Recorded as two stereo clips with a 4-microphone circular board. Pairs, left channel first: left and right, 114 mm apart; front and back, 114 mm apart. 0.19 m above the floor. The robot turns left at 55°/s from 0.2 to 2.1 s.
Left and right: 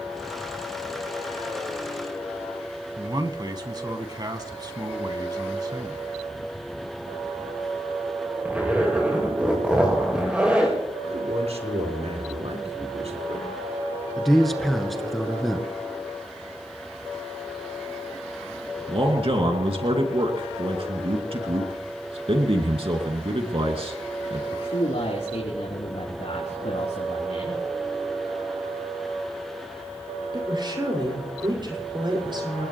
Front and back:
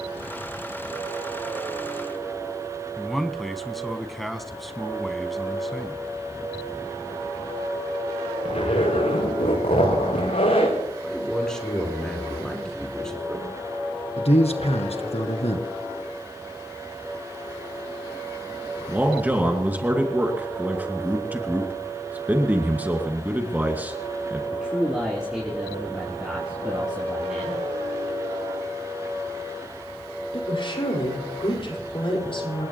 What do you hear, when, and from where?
3.0 s a man speaking: 90° right, 1.5 m
8.4 s a zipper: 10° right, 5.5 m
11.0 s a man speaking: 85° right, 4 m
14.2 s a man speaking: straight ahead, 2 m
18.9 s a man speaking: 110° right, 2.5 m
24.5 s a man speaking: 95° left, 4 m
30.3 s a woman speaking: 40° right, 6.5 m